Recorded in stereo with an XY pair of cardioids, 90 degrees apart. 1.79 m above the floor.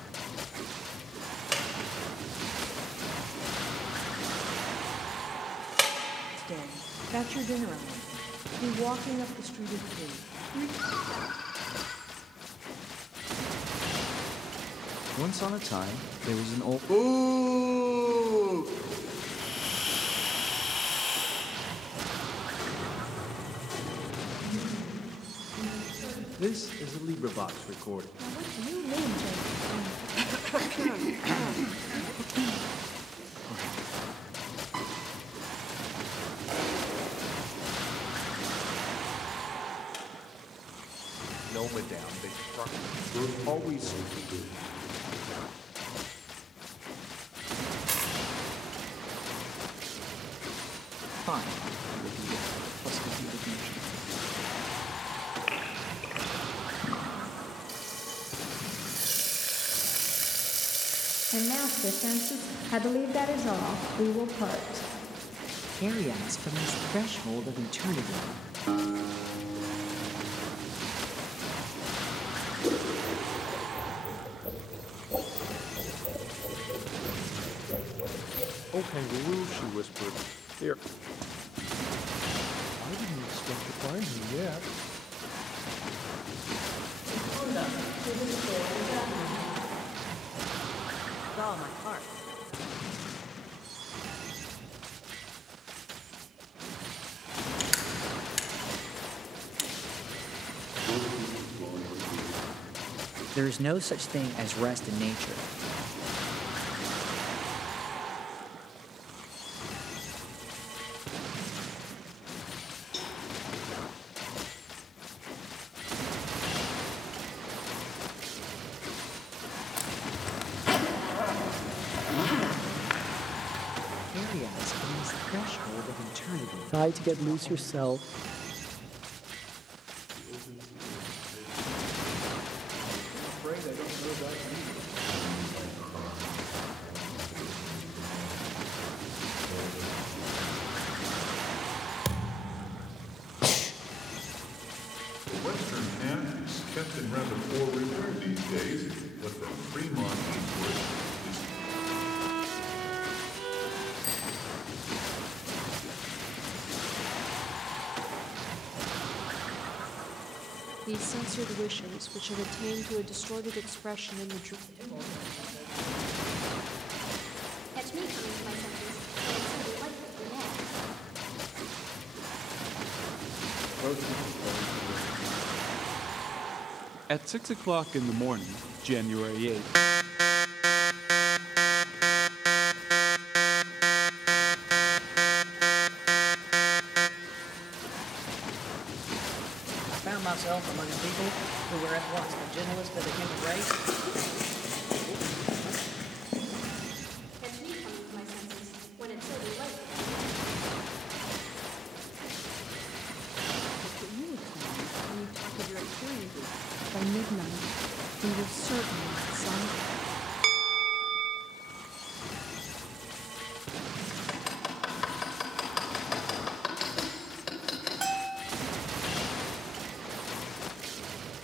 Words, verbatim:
Today, got your dinner on. Be walking up the street of the cave. Once on a time, there was an old... Ooh! This is a LibriVox recording. Now, what do you mean, No, madame, they struck me. You're always so good. Fine. Let's continue the mission. And now, Sir Francis, I believe that is all. We will part. Carry us from this threshold of eternity. Oh, kangaroo, she whispered. Here. I didn't expect to find him yet. With all my heart. There is no such thing as rest in nature. Try to get loose yourself. The Western Hand is kept in rather poor repair these days, but the Fremont Eastwood is These censored wishes, which have attained to a distorted expression in the dream. Catch me coming to my senses, and it's really like it now. At six o'clock in the morning, January eighth. Myself among a people who were at once the gentlest of the human race. Catch me coming to my senses when it's so late. That's what you would call me when you talk of your experiences. By midnight, we will certainly some.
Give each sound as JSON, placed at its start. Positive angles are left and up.
{"t": 1.5, "sound": "a squeak", "azimuth_deg": -10, "distance_m": 5.5}
{"t": 6.4, "sound": "a woman speaking", "azimuth_deg": -40, "distance_m": 2.5}
{"t": 10.8, "sound": "laughter", "azimuth_deg": 45, "distance_m": 4.5}
{"t": 15.2, "sound": "a man speaking", "azimuth_deg": 60, "distance_m": 0.8}
{"t": 16.9, "sound": "a shout", "azimuth_deg": 5, "distance_m": 1.2}
{"t": 19.3, "sound": "a hiss", "azimuth_deg": 40, "distance_m": 8.5}
{"t": 22.6, "sound": "an explosion", "azimuth_deg": 40, "distance_m": 4.5}
{"t": 24.3, "sound": "a woman speaking", "azimuth_deg": -35, "distance_m": 7.5}
{"t": 26.4, "sound": "a man speaking", "azimuth_deg": 35, "distance_m": 1.8}
{"t": 28.2, "sound": "a woman speaking", "azimuth_deg": -40, "distance_m": 2.0}
{"t": 30.0, "sound": "throat clearing", "azimuth_deg": -20, "distance_m": 0.8}
{"t": 34.7, "sound": "a piano", "azimuth_deg": -25, "distance_m": 8.5}
{"t": 36.5, "sound": "a clap", "azimuth_deg": -60, "distance_m": 9.5}
{"t": 39.9, "sound": "a squeak", "azimuth_deg": 50, "distance_m": 5.0}
{"t": 41.4, "sound": "a man speaking", "azimuth_deg": 70, "distance_m": 1.6}
{"t": 43.0, "sound": "a man speaking", "azimuth_deg": 25, "distance_m": 5.0}
{"t": 47.9, "sound": "a dropped coin", "azimuth_deg": -30, "distance_m": 4.0}
{"t": 51.3, "sound": "a woman speaking", "azimuth_deg": -45, "distance_m": 2.5}
{"t": 55.5, "sound": "a gasp", "azimuth_deg": 35, "distance_m": 5.5}
{"t": 57.7, "sound": "frying", "azimuth_deg": -30, "distance_m": 5.0}
{"t": 61.3, "sound": "a woman speaking", "azimuth_deg": 45, "distance_m": 1.9}
{"t": 65.8, "sound": "a woman speaking", "azimuth_deg": -5, "distance_m": 1.9}
{"t": 68.7, "sound": "a guitar", "azimuth_deg": -50, "distance_m": 3.0}
{"t": 72.6, "sound": "scissors", "azimuth_deg": 15, "distance_m": 4.0}
{"t": 78.7, "sound": "a man speaking", "azimuth_deg": 60, "distance_m": 0.7}
{"t": 80.8, "sound": "knocking", "azimuth_deg": -65, "distance_m": 4.5}
{"t": 82.8, "sound": "a man speaking", "azimuth_deg": 45, "distance_m": 0.8}
{"t": 87.1, "sound": "a woman speaking", "azimuth_deg": 40, "distance_m": 8.5}
{"t": 91.3, "sound": "a woman speaking", "azimuth_deg": 65, "distance_m": 1.2}
{"t": 97.6, "sound": "crushing", "azimuth_deg": 20, "distance_m": 4.0}
{"t": 100.8, "sound": "a man speaking", "azimuth_deg": -55, "distance_m": 5.0}
{"t": 103.3, "sound": "a man speaking", "azimuth_deg": -40, "distance_m": 0.7}
{"t": 112.9, "sound": "a cowbell", "azimuth_deg": 40, "distance_m": 3.0}
{"t": 119.8, "sound": "a zipper", "azimuth_deg": 45, "distance_m": 3.0}
{"t": 124.1, "sound": "a woman speaking", "azimuth_deg": 45, "distance_m": 1.4}
{"t": 126.7, "sound": "a man speaking", "azimuth_deg": -25, "distance_m": 0.6}
{"t": 130.2, "sound": "a man speaking", "azimuth_deg": -10, "distance_m": 4.5}
{"t": 133.1, "sound": "a man speaking", "azimuth_deg": -65, "distance_m": 2.5}
{"t": 135.1, "sound": "a man speaking", "azimuth_deg": -55, "distance_m": 8.5}
{"t": 142.1, "sound": "a thud", "azimuth_deg": -10, "distance_m": 4.0}
{"t": 143.4, "sound": "breathing", "azimuth_deg": 65, "distance_m": 0.8}
{"t": 145.3, "sound": "a man speaking", "azimuth_deg": 40, "distance_m": 5.5}
{"t": 151.5, "sound": "a violin", "azimuth_deg": -60, "distance_m": 1.2}
{"t": 154.0, "sound": "a bicycle bell", "azimuth_deg": 65, "distance_m": 6.0}
{"t": 160.9, "sound": "a woman speaking", "azimuth_deg": -10, "distance_m": 1.0}
{"t": 164.7, "sound": "a man speaking", "azimuth_deg": -40, "distance_m": 8.0}
{"t": 167.8, "sound": "a woman speaking", "azimuth_deg": -35, "distance_m": 4.5}
{"t": 173.7, "sound": "a man speaking", "azimuth_deg": 60, "distance_m": 2.5}
{"t": 177.1, "sound": "a man speaking", "azimuth_deg": -45, "distance_m": 0.5}
{"t": 179.8, "sound": "an alarm", "azimuth_deg": -35, "distance_m": 1.0}
{"t": 189.9, "sound": "a man speaking", "azimuth_deg": -25, "distance_m": 2.5}
{"t": 193.4, "sound": "running footsteps", "azimuth_deg": 50, "distance_m": 7.5}
{"t": 197.4, "sound": "a woman speaking", "azimuth_deg": -65, "distance_m": 6.5}
{"t": 203.8, "sound": "a woman speaking", "azimuth_deg": 40, "distance_m": 1.0}
{"t": 206.9, "sound": "a woman speaking", "azimuth_deg": -20, "distance_m": 0.6}
{"t": 210.4, "sound": "a bell", "azimuth_deg": -60, "distance_m": 0.9}
{"t": 214.1, "sound": "hammering", "azimuth_deg": 40, "distance_m": 4.5}
{"t": 218.0, "sound": "a bell", "azimuth_deg": -20, "distance_m": 1.6}